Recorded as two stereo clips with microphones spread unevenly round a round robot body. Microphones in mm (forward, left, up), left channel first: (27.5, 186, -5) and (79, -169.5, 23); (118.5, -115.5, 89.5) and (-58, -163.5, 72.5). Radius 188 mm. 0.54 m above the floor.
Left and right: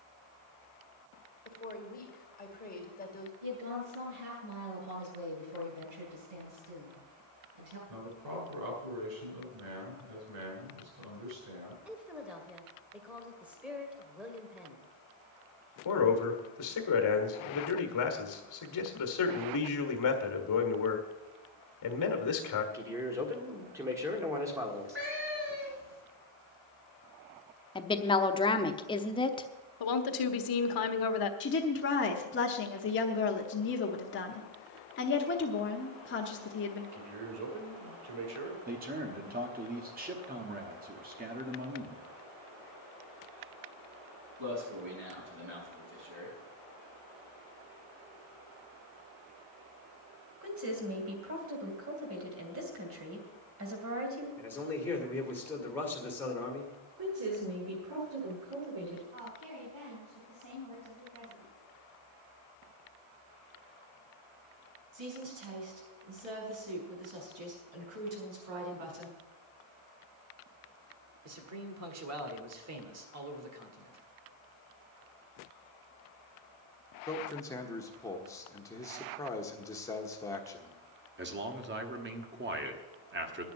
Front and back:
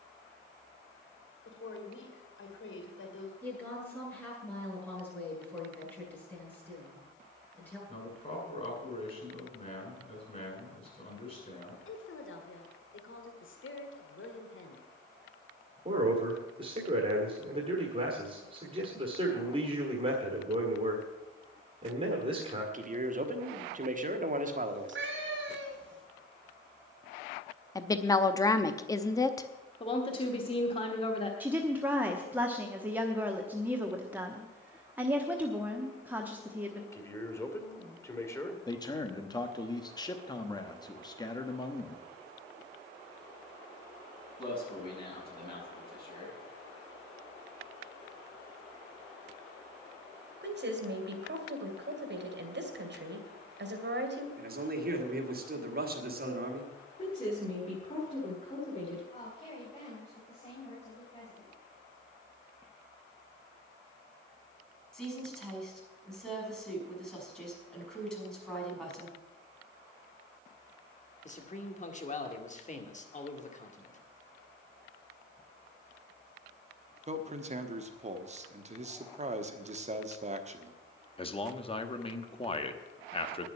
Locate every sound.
1.4 s a woman speaking: 35° left, 2.5 m
3.4 s a woman speaking: 65° right, 8 m
7.9 s a man speaking: 45° right, 7.5 m
11.8 s a woman speaking: 5° left, 1.8 m
15.8 s a man speaking: 135° left, 1.3 m
22.7 s a man speaking: 165° right, 1.5 m
24.6 s a cat meowing: 145° right, 4 m
27.8 s a woman speaking: 70° left, 0.7 m
29.8 s a woman speaking: 80° left, 1.3 m
31.4 s a woman speaking: 125° left, 0.9 m
36.9 s a man speaking: 65° right, 2.5 m
38.7 s a man speaking: 40° right, 1.1 m
44.4 s a man speaking: 50° right, 6 m
50.4 s a woman speaking: 140° right, 2.5 m
54.4 s a man speaking: straight behind, 1.9 m
57.0 s a woman speaking: 45° right, 7 m
59.1 s a woman speaking: 45° right, 4 m
64.9 s a woman speaking: 70° right, 6 m
71.2 s a man speaking: 35° right, 2 m
77.1 s a man speaking: 175° left, 1.2 m
81.2 s a man speaking: 35° right, 1.3 m